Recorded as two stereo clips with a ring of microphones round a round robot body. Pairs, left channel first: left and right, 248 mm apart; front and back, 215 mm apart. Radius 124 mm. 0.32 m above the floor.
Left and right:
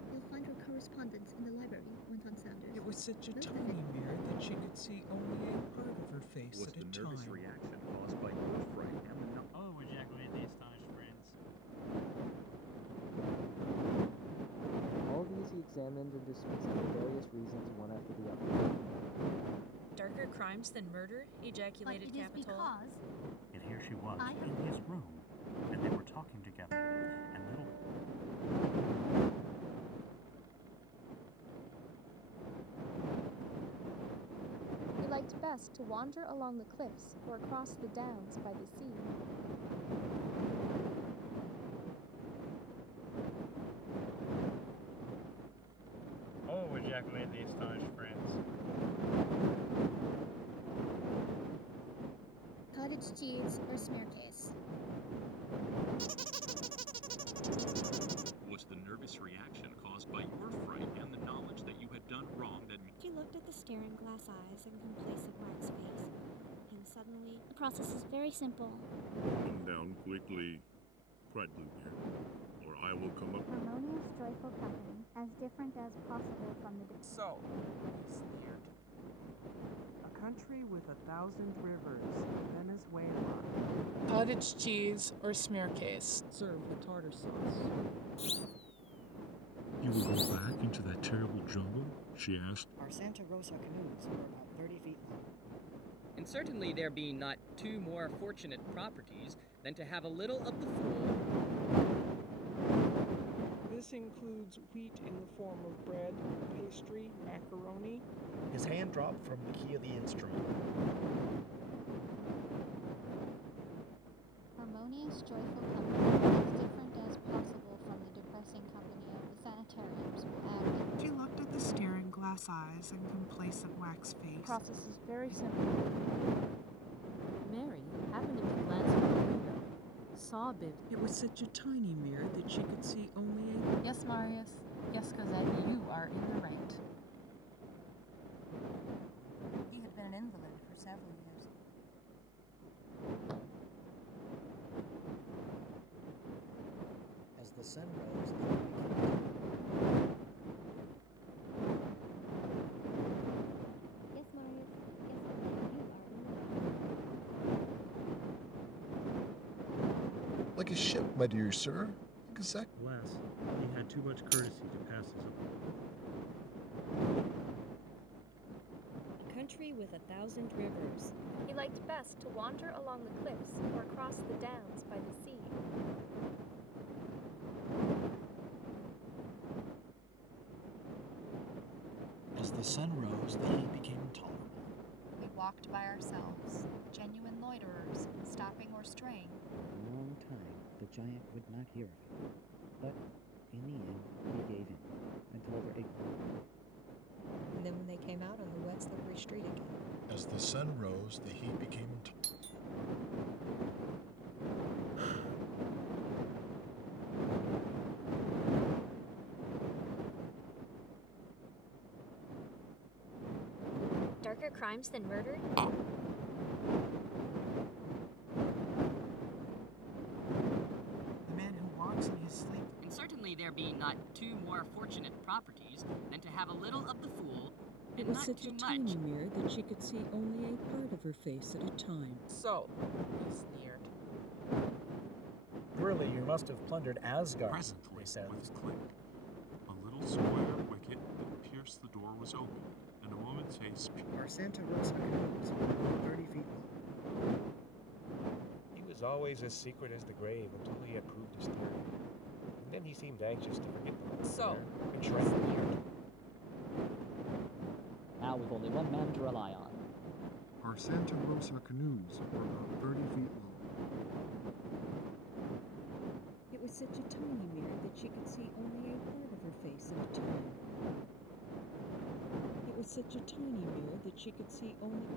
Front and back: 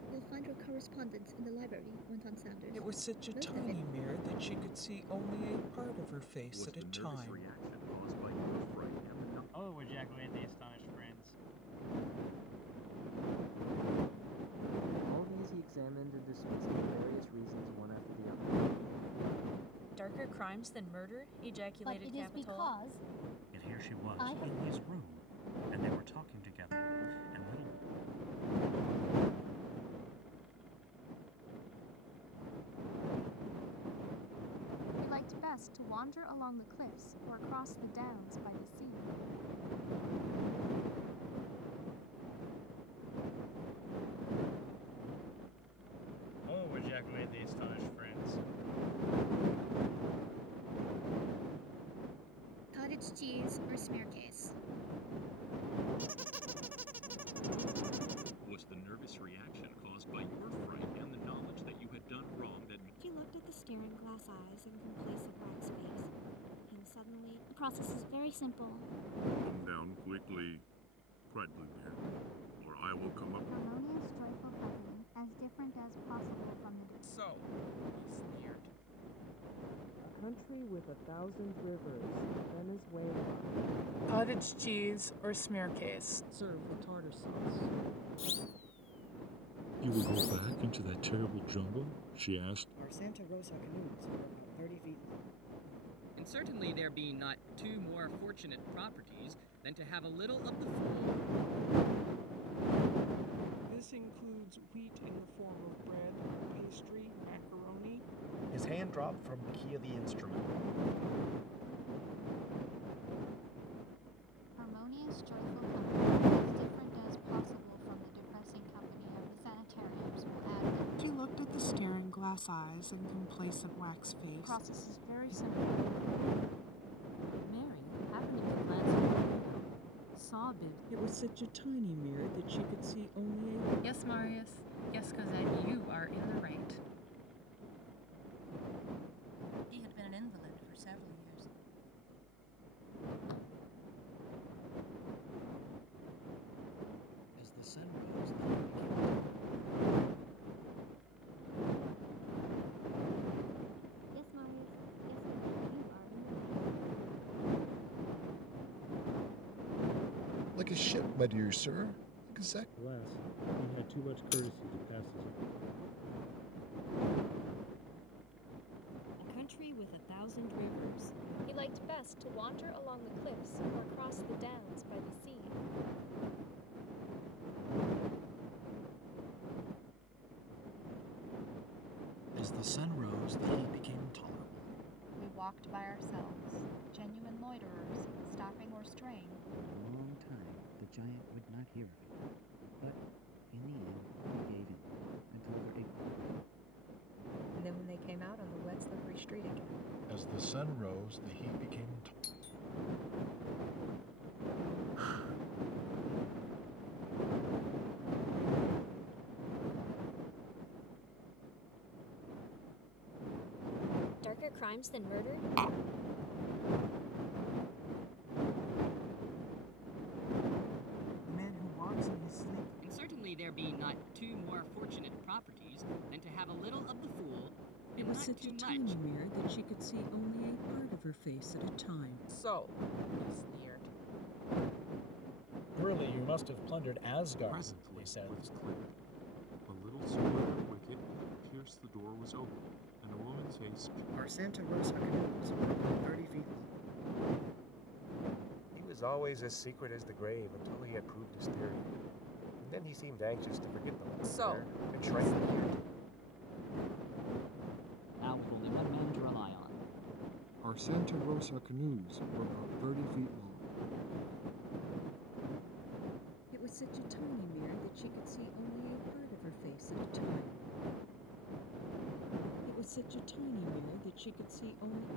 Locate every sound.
0.1 s a woman speaking: 135° left
2.7 s a woman speaking: 90° left
6.5 s a man speaking: 40° right
9.5 s a man speaking: 85° left
15.1 s a man speaking: 165° left
20.0 s a woman speaking: 90° right
21.9 s a woman speaking: 65° left
23.5 s a man speaking: 170° left
26.7 s a guitar: 135° right
35.0 s a woman speaking: 15° right
46.5 s a man speaking: 10° left
52.7 s a woman speaking: 165° left
56.0 s a squeak: 115° right
58.4 s a man speaking: 50° right
63.0 s a woman speaking: 40° right
67.5 s a woman speaking: 40° right
69.4 s a man speaking: 150° right
73.5 s a woman speaking: 5° right
77.0 s a woman speaking: 15° right
80.0 s a woman speaking: 70° right
84.1 s a woman speaking: 65° right
86.3 s a woman speaking: 135° right
88.2 s a siren: 25° left; by 90.5 s 20° left
89.8 s a man speaking: 120° left
92.8 s a man speaking: 55° right
96.2 s a man speaking: straight behind
103.6 s a woman speaking: straight behind
108.5 s a man speaking: 90° right
114.6 s a woman speaking: 165° right
121.0 s a woman speaking: 65° left
124.4 s a woman speaking: 5° right
127.5 s a woman speaking: straight ahead
130.9 s a woman speaking: 115° right
133.8 s a woman speaking: 20° left
139.7 s a woman speaking: 170° left
143.3 s a thud: straight ahead
147.4 s a man speaking: 10° right
154.1 s a woman speaking: 150° left
160.6 s a man speaking: straight behind
162.8 s a man speaking: 70° right
164.3 s a dropped coin: 40° right
169.2 s a woman speaking: 35° right
171.5 s a woman speaking: 15° right
182.4 s a man speaking: 150° right
185.2 s a woman speaking: 95° right
189.5 s a man speaking: 155° right
197.5 s a woman speaking: 110° right
200.1 s a man speaking: 100° right
202.2 s a doorbell: 50° right
205.0 s breathing: 150° right
214.2 s a woman speaking: 10° left
215.6 s tapping: 160° right
221.2 s a man speaking: 75° right
222.8 s a man speaking: 120° right
228.0 s a woman speaking: 20° right
232.3 s a woman speaking: 45° right
235.8 s a man speaking: 25° right
237.5 s a man speaking: 105° right
244.1 s a man speaking: 145° left
248.8 s a man speaking: 55° left
254.2 s a woman speaking: 125° left
258.2 s a man speaking: 5° right
260.6 s a man speaking: 120° left
266.5 s a woman speaking: 25° left
272.7 s a woman speaking: 25° left